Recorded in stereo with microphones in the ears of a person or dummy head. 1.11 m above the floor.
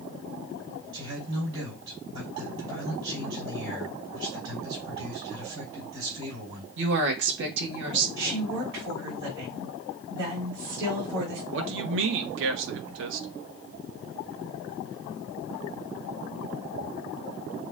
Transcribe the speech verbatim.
She had no doubt but that the violent change in the air which the tempest produced had affected this fatal one. You are expecting your... She worked for her living. Then, still for this... What do you mean? Gasped the hypnotist.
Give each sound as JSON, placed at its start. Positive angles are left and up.
{"t": 0.9, "sound": "a man speaking", "side_deg": -70, "distance_m": 3.5}
{"t": 6.8, "sound": "a woman speaking", "side_deg": -65, "distance_m": 1.3}
{"t": 8.2, "sound": "a woman speaking", "side_deg": -75, "distance_m": 3.0}
{"t": 11.5, "sound": "a man speaking", "side_deg": -65, "distance_m": 0.7}